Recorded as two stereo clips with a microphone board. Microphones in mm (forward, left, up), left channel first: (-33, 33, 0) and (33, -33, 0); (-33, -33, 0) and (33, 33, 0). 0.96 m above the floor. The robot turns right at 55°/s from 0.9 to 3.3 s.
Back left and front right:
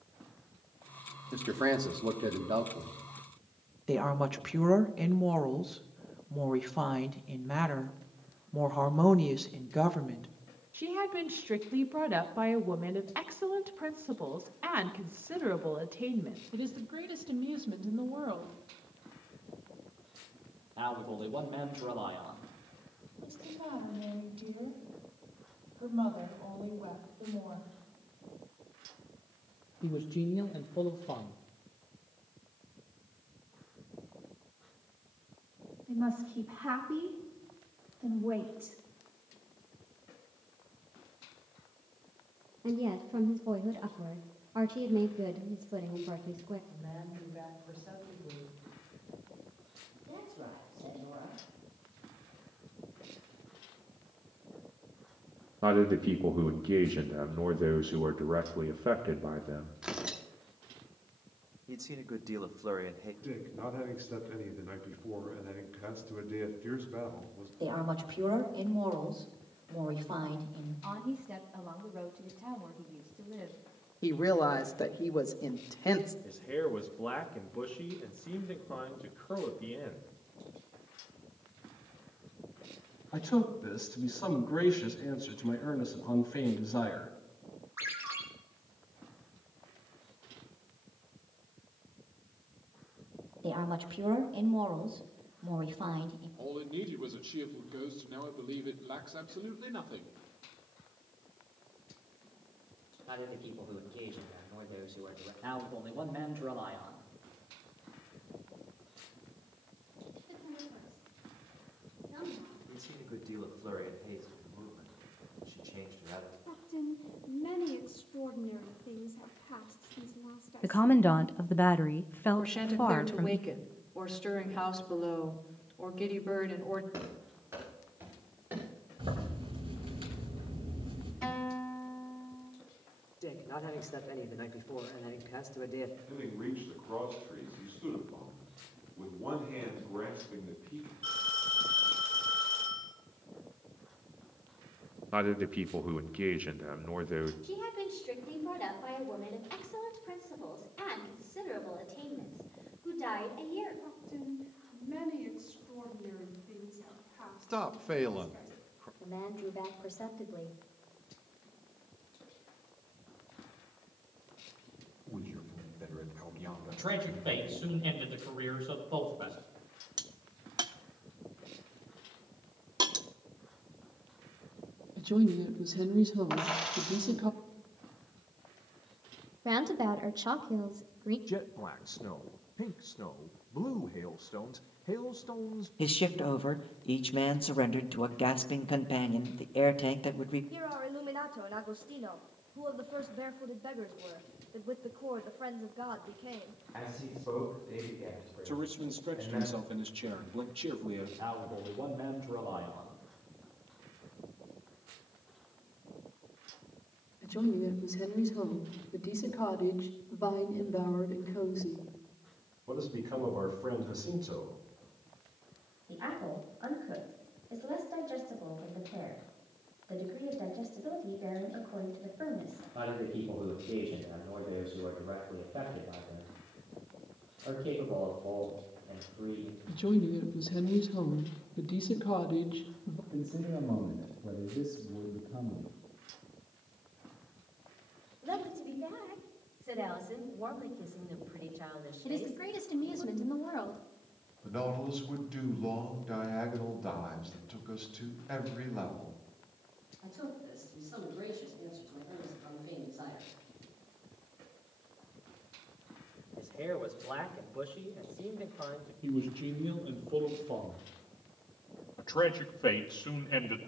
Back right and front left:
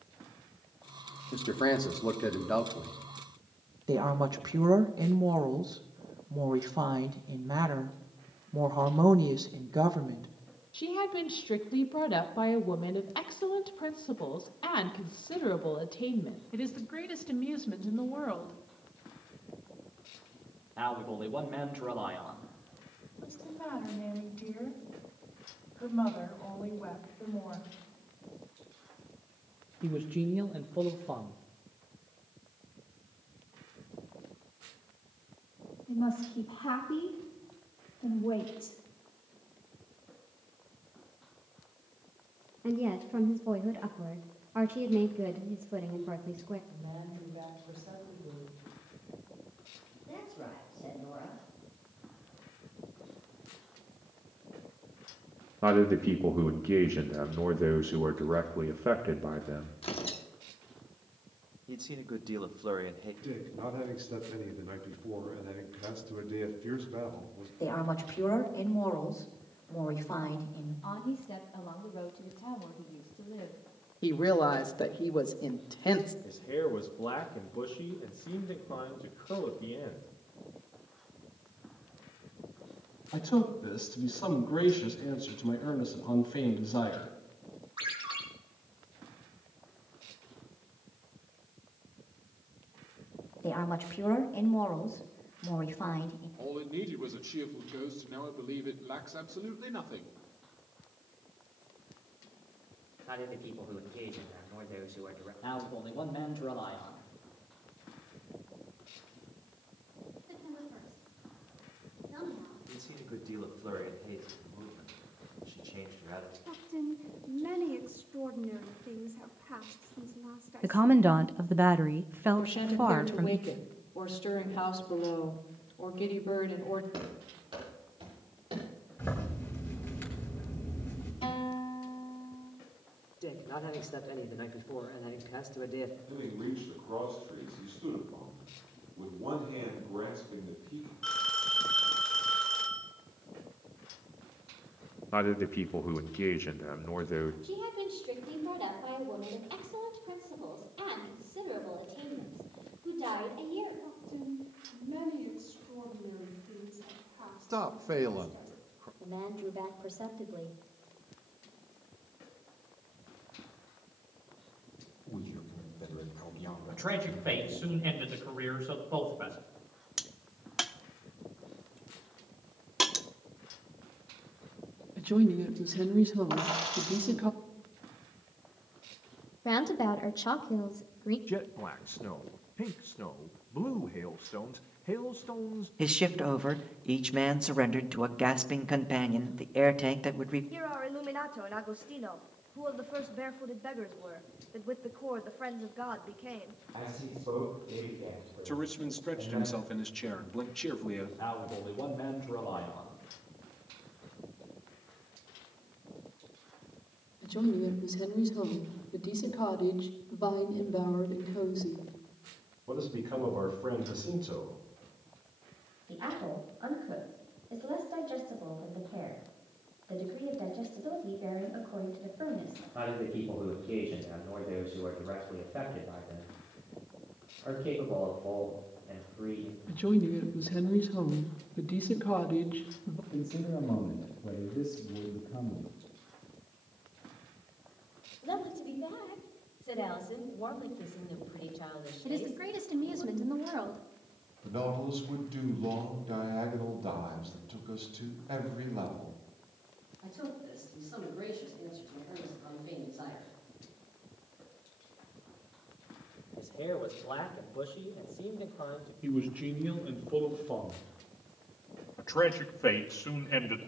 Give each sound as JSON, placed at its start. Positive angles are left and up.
{"t": 1.3, "sound": "a man speaking", "azimuth_deg": -120, "distance_m": 1.4}
{"t": 3.9, "sound": "a woman speaking", "azimuth_deg": 40, "distance_m": 0.7}
{"t": 10.7, "sound": "a woman speaking", "azimuth_deg": -110, "distance_m": 1.0}
{"t": 16.5, "sound": "a woman speaking", "azimuth_deg": -60, "distance_m": 1.4}
{"t": 20.8, "sound": "a man speaking", "azimuth_deg": -30, "distance_m": 2.5}
{"t": 23.2, "sound": "a woman speaking", "azimuth_deg": -55, "distance_m": 10.0}
{"t": 29.8, "sound": "a man speaking", "azimuth_deg": 110, "distance_m": 0.8}
{"t": 35.9, "sound": "a woman speaking", "azimuth_deg": -105, "distance_m": 2.5}
{"t": 42.6, "sound": "a woman speaking", "azimuth_deg": -15, "distance_m": 1.0}
{"t": 46.7, "sound": "a woman speaking", "azimuth_deg": 30, "distance_m": 6.5}
{"t": 50.1, "sound": "a woman speaking", "azimuth_deg": -45, "distance_m": 5.0}
{"t": 55.6, "sound": "a man speaking", "azimuth_deg": -10, "distance_m": 0.9}
{"t": 59.8, "sound": "tearing paper", "azimuth_deg": -125, "distance_m": 1.1}
{"t": 61.7, "sound": "a man speaking", "azimuth_deg": 10, "distance_m": 0.9}
{"t": 63.2, "sound": "a man speaking", "azimuth_deg": 20, "distance_m": 2.5}
{"t": 67.6, "sound": "a woman speaking", "azimuth_deg": -80, "distance_m": 3.0}
{"t": 70.8, "sound": "a woman speaking", "azimuth_deg": -115, "distance_m": 1.8}
{"t": 74.0, "sound": "a woman speaking", "azimuth_deg": -175, "distance_m": 1.3}
{"t": 76.2, "sound": "a man speaking", "azimuth_deg": -150, "distance_m": 1.2}
{"t": 83.1, "sound": "a man speaking", "azimuth_deg": -170, "distance_m": 3.0}
{"t": 87.8, "sound": "a ringtone", "azimuth_deg": 15, "distance_m": 3.0}
{"t": 93.4, "sound": "a woman speaking", "azimuth_deg": -75, "distance_m": 1.4}
{"t": 96.4, "sound": "a man speaking", "azimuth_deg": -10, "distance_m": 1.6}
{"t": 103.1, "sound": "a man speaking", "azimuth_deg": -10, "distance_m": 3.5}
{"t": 105.4, "sound": "a man speaking", "azimuth_deg": -105, "distance_m": 3.5}
{"t": 110.3, "sound": "a woman speaking", "azimuth_deg": -5, "distance_m": 7.0}
{"t": 112.7, "sound": "a man speaking", "azimuth_deg": 0, "distance_m": 4.5}
{"t": 116.5, "sound": "a woman speaking", "azimuth_deg": 115, "distance_m": 1.7}
{"t": 120.6, "sound": "a woman speaking", "azimuth_deg": 90, "distance_m": 0.6}
{"t": 122.4, "sound": "a woman speaking", "azimuth_deg": -140, "distance_m": 2.5}
{"t": 126.9, "sound": "running footsteps", "azimuth_deg": 15, "distance_m": 7.0}
{"t": 129.0, "sound": "a zipper", "azimuth_deg": -60, "distance_m": 6.5}
{"t": 131.2, "sound": "a guitar", "azimuth_deg": -145, "distance_m": 4.0}
{"t": 133.2, "sound": "a man speaking", "azimuth_deg": -170, "distance_m": 2.5}
{"t": 136.1, "sound": "a man speaking", "azimuth_deg": 25, "distance_m": 9.5}
{"t": 141.0, "sound": "a phone ringing", "azimuth_deg": -50, "distance_m": 2.5}
{"t": 145.1, "sound": "a man speaking", "azimuth_deg": -105, "distance_m": 0.8}
{"t": 147.4, "sound": "a woman speaking", "azimuth_deg": 60, "distance_m": 6.5}
{"t": 153.8, "sound": "a woman speaking", "azimuth_deg": 40, "distance_m": 6.5}
{"t": 157.5, "sound": "a man speaking", "azimuth_deg": 35, "distance_m": 0.8}
{"t": 159.0, "sound": "a woman speaking", "azimuth_deg": 75, "distance_m": 2.0}
{"t": 165.1, "sound": "a man speaking", "azimuth_deg": -110, "distance_m": 3.5}
{"t": 166.7, "sound": "a man speaking", "azimuth_deg": -15, "distance_m": 4.5}
{"t": 170.0, "sound": "a crack", "azimuth_deg": -40, "distance_m": 0.5}
{"t": 175.0, "sound": "a woman speaking", "azimuth_deg": -25, "distance_m": 1.4}
{"t": 176.3, "sound": "a dropped coin", "azimuth_deg": 40, "distance_m": 5.5}
{"t": 179.4, "sound": "a woman speaking", "azimuth_deg": -90, "distance_m": 1.1}
{"t": 181.3, "sound": "a man speaking", "azimuth_deg": 165, "distance_m": 0.7}
{"t": 185.8, "sound": "a man speaking", "azimuth_deg": 125, "distance_m": 1.0}
{"t": 190.5, "sound": "a woman speaking", "azimuth_deg": -30, "distance_m": 1.2}
{"t": 196.7, "sound": "a man speaking", "azimuth_deg": 35, "distance_m": 7.0}
{"t": 198.4, "sound": "a man speaking", "azimuth_deg": -50, "distance_m": 1.6}
{"t": 201.2, "sound": "a man speaking", "azimuth_deg": -75, "distance_m": 3.5}
{"t": 207.2, "sound": "a woman speaking", "azimuth_deg": -165, "distance_m": 2.5}
{"t": 212.7, "sound": "a man speaking", "azimuth_deg": 5, "distance_m": 8.0}
{"t": 215.9, "sound": "a woman speaking", "azimuth_deg": 10, "distance_m": 6.5}
{"t": 222.8, "sound": "a man speaking", "azimuth_deg": -25, "distance_m": 5.0}
{"t": 229.7, "sound": "a woman speaking", "azimuth_deg": 155, "distance_m": 1.5}
{"t": 233.1, "sound": "a man speaking", "azimuth_deg": -85, "distance_m": 5.0}
{"t": 238.2, "sound": "a woman speaking", "azimuth_deg": -105, "distance_m": 4.0}
{"t": 242.0, "sound": "a woman speaking", "azimuth_deg": 90, "distance_m": 2.0}
{"t": 244.4, "sound": "a man speaking", "azimuth_deg": 40, "distance_m": 6.0}
{"t": 250.0, "sound": "a man speaking", "azimuth_deg": 0, "distance_m": 8.0}
{"t": 256.4, "sound": "a man speaking", "azimuth_deg": -120, "distance_m": 3.0}
{"t": 259.0, "sound": "a man speaking", "azimuth_deg": -30, "distance_m": 3.5}
{"t": 262.0, "sound": "a man speaking", "azimuth_deg": 175, "distance_m": 1.4}